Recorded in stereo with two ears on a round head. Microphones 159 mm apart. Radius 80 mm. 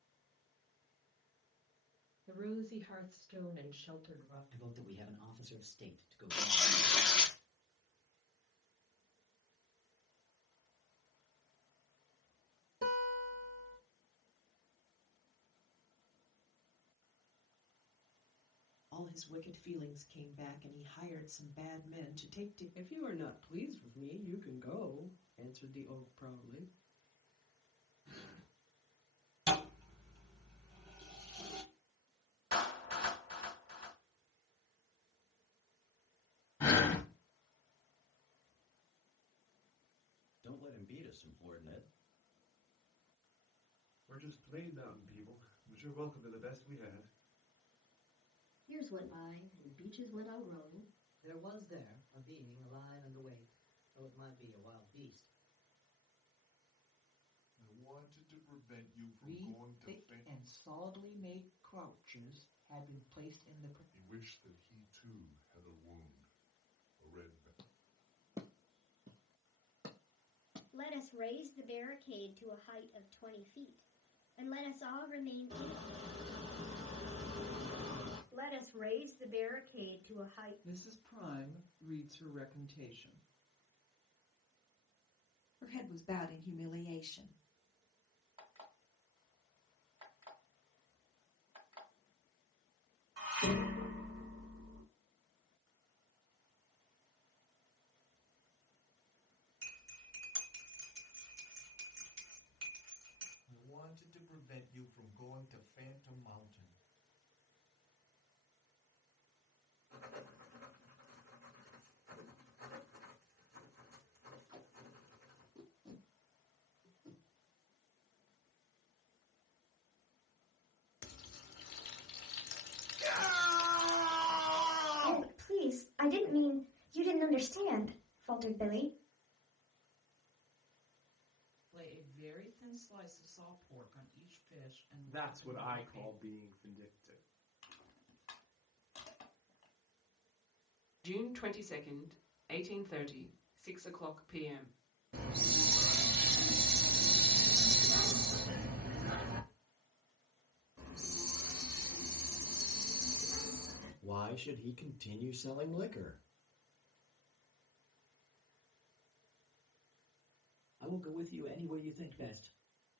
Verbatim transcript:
The rosy hearthstone and sheltered roof. I vote that we have an officer of state to go down. All his wicked feelings came back, and he hired some bad men to take to... If you are not pleased with me, you can go, answered the oak proudly. Don't let him beat us, implored Ned. We're just plain mountain people, but you're welcome to the best we had. Years went by, and beaches went on growing. There was there a being alive and awake, though it might be a wild beast. I wanted to prevent you from Three going to thick faint. and solidly made crouches had been placed in the... He wished that he too had a wound, a red... Let us raise the barricade to a height of twenty feet, and let us all remain... Let us raise the barricade to a height... Missus Prime reads her recantation. Her head was bowed in humiliation. I wanted to prevent you from going to Phantom Mountain. Oh, please, I didn't mean... You didn't understand, faltered Billy. Lay a very thin slice of salt pork on each fish and... That's what I call being vindictive. June twenty-second, eighteen thirty, six o'clock p m Why should he continue selling liquor? I will go with you any way you think best.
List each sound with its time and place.
2.3 s a woman speaking: 55° right (ahead or behind), 1.1 m; by 4.4 s 40° right (ahead or behind), 1.6 m
4.5 s a man speaking: 35° right (ahead or behind), 1.3 m
6.3 s tearing paper: 5° left (ahead or behind), 0.6 m
12.8 s a guitar: 60° right (ahead or behind), 1.9 m
18.9 s a woman speaking: 40° left (ahead or behind), 0.9 m
22.8 s a woman speaking: 30° left (ahead or behind), 1.0 m
28.1 s breathing: 25° right (ahead or behind), 1.8 m
29.5 s a thud: 25° right (ahead or behind), 1.8 m
32.5 s a clap: 50° right (ahead or behind), 2 m
36.6 s breathing: 15° left (ahead or behind), 0.9 m
40.4 s a man speaking: 35° left (ahead or behind), 0.9 m
44.1 s a man speaking: 15° right (ahead or behind), 2 m
48.7 s a woman speaking: 20° right (ahead or behind), 1.5 m
51.2 s a man speaking: 55° right (ahead or behind), 1.8 m
57.6 s a man speaking: centre (ahead or behind), 1.3 m
59.2 s a woman speaking: 25° right (ahead or behind), 1.2 m
63.9 s a man speaking: 60° right (ahead or behind), 1.6 m
67.6 s footsteps: 30° left (ahead or behind), 0.7 m; by 70.6 s 70° right (ahead or behind), 1.6 m
70.7 s a woman speaking: 30° left (ahead or behind), 0.7 m
75.5 s a squeak: 35° right (ahead or behind), 1.2 m
78.3 s a woman speaking: 15° right (ahead or behind), 1.0 m
80.6 s a woman speaking: 5° right (ahead or behind), 1.5 m
85.6 s a woman speaking: 20° left (ahead or behind), 0.7 m
88.4 s an alarm clock: 30° right (ahead or behind), 1.5 m
93.2 s dishes clattering: 75° right (ahead or behind), 1.4 m
99.6 s cutlery clinking: 80° right, 2 m
103.5 s a man speaking: 40° left (ahead or behind), 1.2 m
109.9 s writing: 55° right (ahead or behind), 1.7 m
114.5 s tape being pulled: 25° right (ahead or behind), 0.8 m
121.0 s frying: 60° left (ahead or behind), 0.8 m
123.0 s a scream: 65° right (ahead or behind), 1.8 m
125.0 s a woman speaking: 50° right (ahead or behind), 2 m
131.7 s a woman speaking: 50° right (ahead or behind), 2 m
135.1 s a man speaking: 15° right (ahead or behind), 0.6 m
137.6 s crushing: 40° left (ahead or behind), 1.4 m
141.0 s a woman speaking: centre (ahead or behind), 1.1 m
145.1 s a hiss: 55° right (ahead or behind), 0.6 m
150.8 s a hiss: 20° right (ahead or behind), 1.4 m
154.0 s a man speaking: 35° left (ahead or behind), 0.8 m
160.8 s a man speaking: 35° right (ahead or behind), 1.1 m